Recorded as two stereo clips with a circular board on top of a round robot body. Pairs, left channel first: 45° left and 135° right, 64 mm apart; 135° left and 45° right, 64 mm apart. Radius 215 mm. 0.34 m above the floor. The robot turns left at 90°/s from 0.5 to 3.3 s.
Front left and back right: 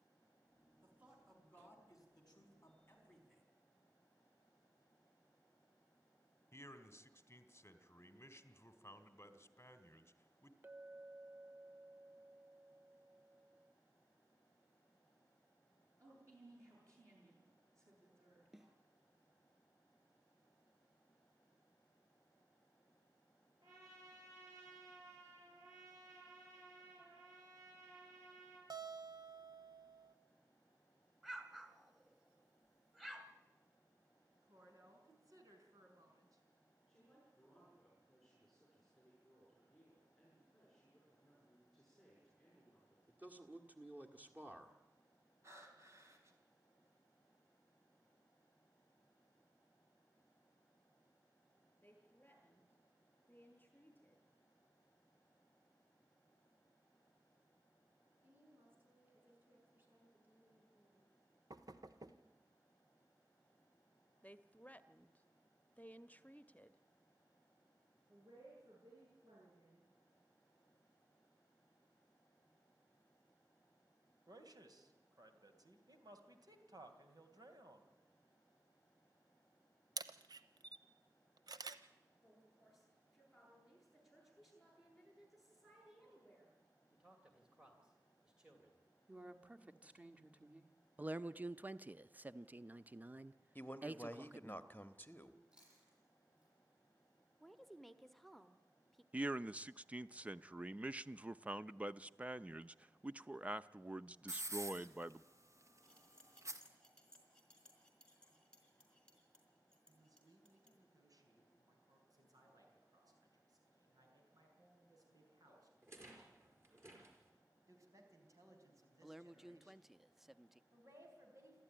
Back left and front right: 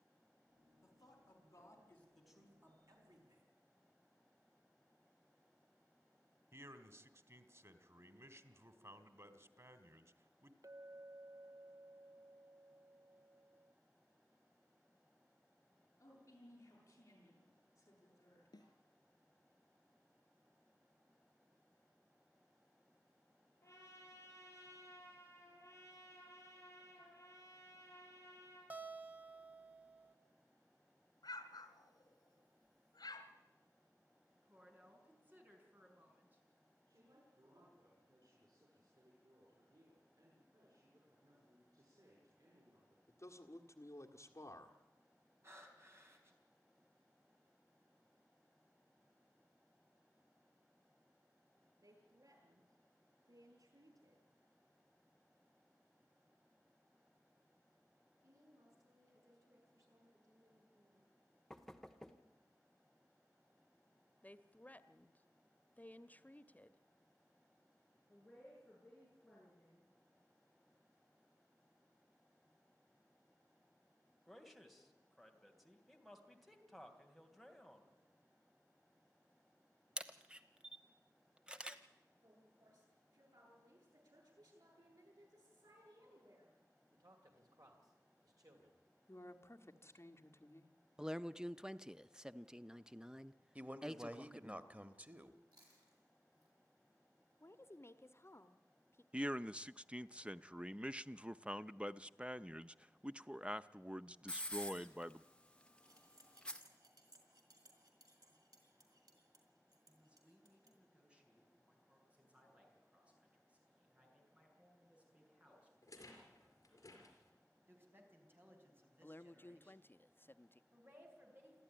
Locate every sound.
0.8 s a man speaking: 175° left, 5 m; by 3.4 s 50° right, 5 m
6.5 s a man speaking: 5° right, 2 m
10.6 s a clink: 80° right, 1.0 m
16.0 s a woman speaking: 175° right, 9 m
18.5 s a snare drum: 145° left, 2.5 m
23.6 s a trumpet: 175° right, 9 m
28.7 s a guitar: 110° right, 0.7 m
31.2 s an explosion: 140° left, 1.7 m
34.4 s a woman speaking: 105° right, 5 m
36.9 s a woman speaking: 40° right, 7 m
43.1 s a man speaking: 165° left, 2 m
45.4 s breathing: 95° right, 3.5 m
51.8 s a woman speaking: 20° right, 8 m
58.2 s a woman speaking: 75° right, 7 m
61.5 s knocking: 140° right, 1.4 m
64.2 s a woman speaking: 90° left, 1.2 m
68.1 s a woman speaking: 145° right, 7.5 m
74.3 s a man speaking: 135° right, 3 m
80.0 s a camera shutter: 120° right, 0.8 m
82.2 s a woman speaking: 50° right, 9.5 m
86.9 s a man speaking: 60° right, 3 m
89.1 s a woman speaking: 160° left, 1.9 m
91.0 s a man speaking: 115° right, 0.8 m
93.5 s a man speaking: 5° left, 1.7 m
95.5 s chewing: 60° right, 8 m
97.4 s a woman speaking: 130° left, 1.3 m
99.1 s a man speaking: 95° right, 0.8 m
104.3 s a hiss: 150° right, 2 m
105.8 s cutlery clinking: 30° right, 4.5 m
109.9 s a woman speaking: 120° right, 4 m
112.1 s a man speaking: 115° right, 7.5 m
115.8 s a rattle: 175° left, 5 m
117.7 s a man speaking: 100° right, 5 m
119.0 s a man speaking: 145° left, 0.9 m
120.7 s a woman speaking: 95° right, 5 m